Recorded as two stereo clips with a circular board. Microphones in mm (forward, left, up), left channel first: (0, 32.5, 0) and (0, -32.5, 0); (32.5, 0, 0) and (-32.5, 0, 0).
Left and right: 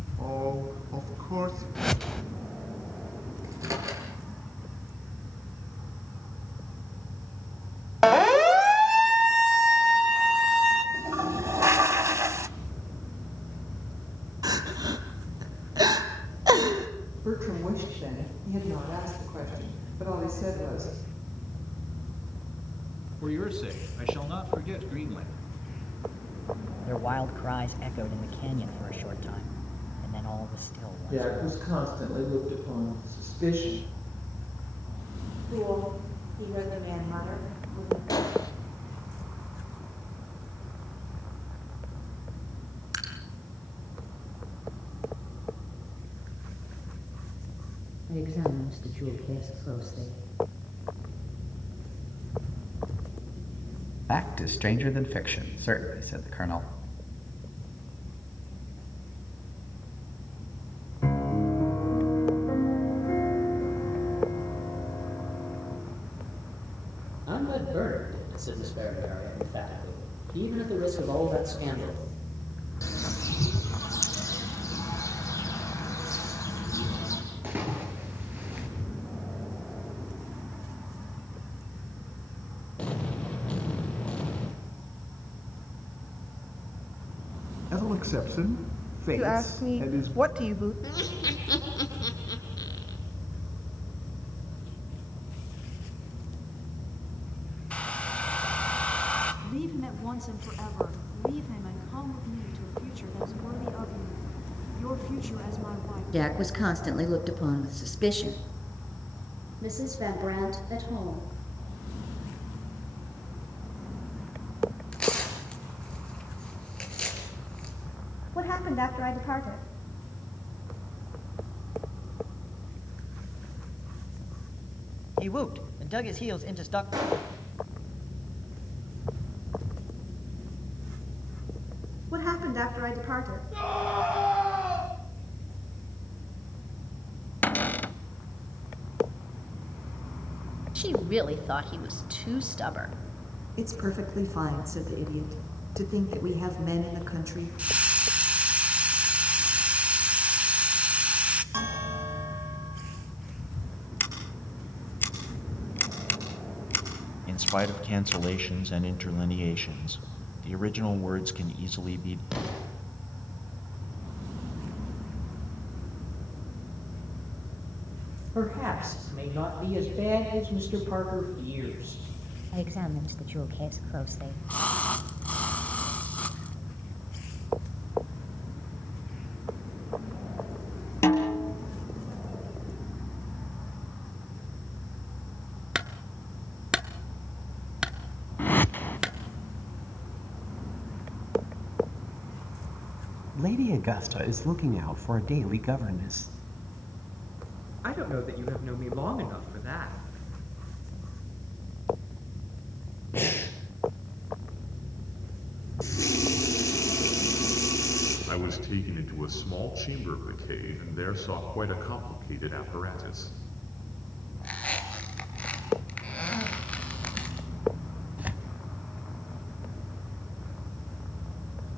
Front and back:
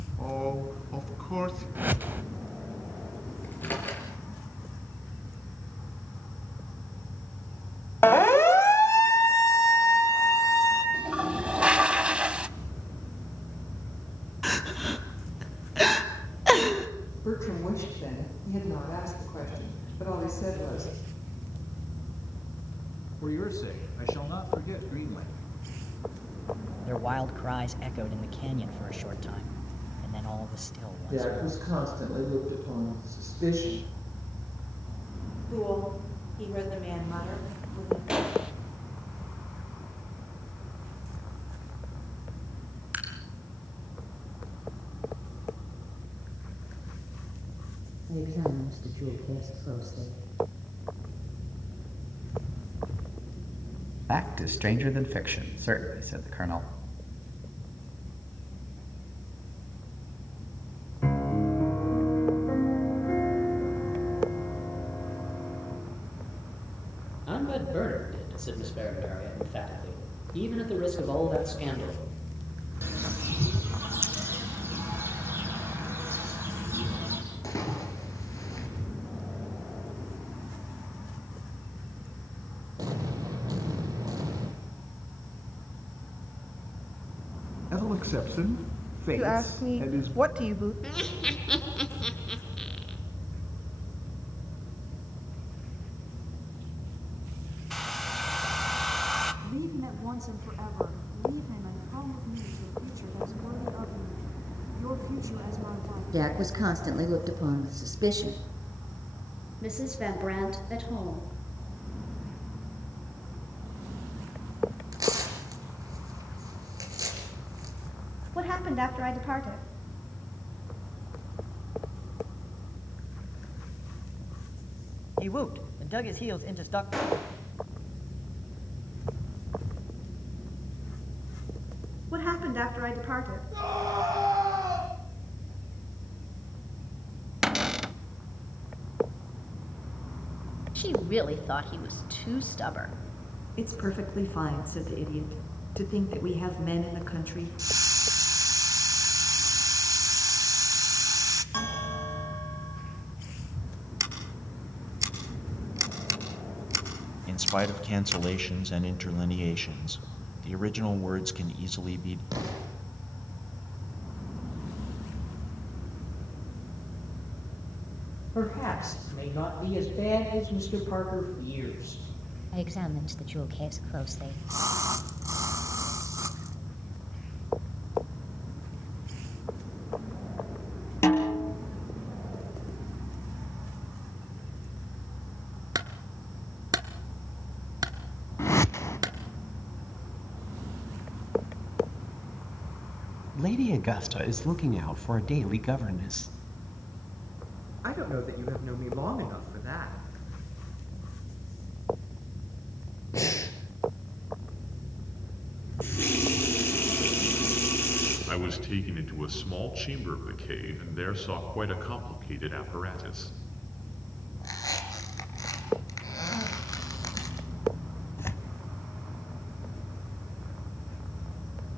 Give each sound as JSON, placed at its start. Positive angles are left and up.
{"t": 0.2, "sound": "a man speaking", "azimuth_deg": -95, "distance_m": 3.0}
{"t": 1.8, "sound": "a whoosh", "azimuth_deg": 165, "distance_m": 1.2}
{"t": 3.4, "sound": "a microwave", "azimuth_deg": -60, "distance_m": 4.5}
{"t": 8.0, "sound": "a siren", "azimuth_deg": -10, "distance_m": 2.5}
{"t": 10.9, "sound": "a toilet flushing", "azimuth_deg": -115, "distance_m": 0.6}
{"t": 14.4, "sound": "crying", "azimuth_deg": -90, "distance_m": 1.5}
{"t": 17.2, "sound": "a woman speaking", "azimuth_deg": -45, "distance_m": 9.5}
{"t": 23.2, "sound": "a man speaking", "azimuth_deg": -15, "distance_m": 2.5}
{"t": 26.9, "sound": "a man speaking", "azimuth_deg": 80, "distance_m": 1.1}
{"t": 31.1, "sound": "a woman speaking", "azimuth_deg": -140, "distance_m": 10.0}
{"t": 35.5, "sound": "a woman speaking", "azimuth_deg": -80, "distance_m": 9.0}
{"t": 38.1, "sound": "a gunshot", "azimuth_deg": 100, "distance_m": 2.5}
{"t": 42.9, "sound": "dripping", "azimuth_deg": -115, "distance_m": 3.0}
{"t": 48.1, "sound": "a woman speaking", "azimuth_deg": -170, "distance_m": 4.5}
{"t": 54.1, "sound": "a man speaking", "azimuth_deg": 135, "distance_m": 2.0}
{"t": 61.0, "sound": "a piano", "azimuth_deg": 50, "distance_m": 3.5}
{"t": 67.3, "sound": "a man speaking", "azimuth_deg": -80, "distance_m": 7.5}
{"t": 72.8, "sound": "a bird", "azimuth_deg": 125, "distance_m": 5.5}
{"t": 77.4, "sound": "a splash", "azimuth_deg": -35, "distance_m": 5.0}
{"t": 82.8, "sound": "an explosion", "azimuth_deg": 160, "distance_m": 4.0}
{"t": 87.7, "sound": "a man speaking", "azimuth_deg": -135, "distance_m": 2.5}
{"t": 89.2, "sound": "a woman speaking", "azimuth_deg": -135, "distance_m": 1.0}
{"t": 90.8, "sound": "laughter", "azimuth_deg": 80, "distance_m": 3.0}
{"t": 97.7, "sound": "a hair dryer", "azimuth_deg": 75, "distance_m": 1.6}
{"t": 99.4, "sound": "a woman speaking", "azimuth_deg": 180, "distance_m": 2.5}
{"t": 106.1, "sound": "a woman speaking", "azimuth_deg": 175, "distance_m": 2.5}
{"t": 109.6, "sound": "a woman speaking", "azimuth_deg": -105, "distance_m": 5.0}
{"t": 114.9, "sound": "tearing paper", "azimuth_deg": 165, "distance_m": 4.5}
{"t": 118.3, "sound": "a woman speaking", "azimuth_deg": 100, "distance_m": 1.6}
{"t": 125.2, "sound": "a man speaking", "azimuth_deg": 30, "distance_m": 1.1}
{"t": 126.9, "sound": "a gunshot", "azimuth_deg": -90, "distance_m": 6.5}
{"t": 132.1, "sound": "a woman speaking", "azimuth_deg": -125, "distance_m": 3.5}
{"t": 133.5, "sound": "a scream", "azimuth_deg": -165, "distance_m": 8.5}
{"t": 137.4, "sound": "a cupboard door", "azimuth_deg": 100, "distance_m": 0.6}
{"t": 140.8, "sound": "a woman speaking", "azimuth_deg": -35, "distance_m": 1.4}
{"t": 143.6, "sound": "a woman speaking", "azimuth_deg": -60, "distance_m": 3.5}
{"t": 147.6, "sound": "a hiss", "azimuth_deg": -160, "distance_m": 0.6}
{"t": 151.5, "sound": "a bell", "azimuth_deg": -50, "distance_m": 2.5}
{"t": 154.0, "sound": "scissors", "azimuth_deg": 145, "distance_m": 3.0}
{"t": 157.3, "sound": "a man speaking", "azimuth_deg": 65, "distance_m": 1.4}
{"t": 162.3, "sound": "an explosion", "azimuth_deg": -170, "distance_m": 7.0}
{"t": 168.3, "sound": "a man speaking", "azimuth_deg": -40, "distance_m": 8.5}
{"t": 172.5, "sound": "a woman speaking", "azimuth_deg": -95, "distance_m": 1.0}
{"t": 174.2, "sound": "a splash", "azimuth_deg": 150, "distance_m": 0.8}
{"t": 181.0, "sound": "a snare drum", "azimuth_deg": 45, "distance_m": 4.0}
{"t": 185.8, "sound": "a clunk", "azimuth_deg": -170, "distance_m": 0.9}
{"t": 188.4, "sound": "a whoosh", "azimuth_deg": 35, "distance_m": 0.6}
{"t": 193.3, "sound": "a woman speaking", "azimuth_deg": -75, "distance_m": 1.2}
{"t": 197.8, "sound": "a man speaking", "azimuth_deg": -145, "distance_m": 3.0}
{"t": 203.1, "sound": "breathing", "azimuth_deg": 35, "distance_m": 1.8}
{"t": 205.8, "sound": "a running tap", "azimuth_deg": 55, "distance_m": 4.0}
{"t": 208.3, "sound": "a man speaking", "azimuth_deg": 80, "distance_m": 3.5}
{"t": 214.4, "sound": "a squeak", "azimuth_deg": 20, "distance_m": 2.5}
{"t": 218.2, "sound": "tearing paper", "azimuth_deg": -35, "distance_m": 0.9}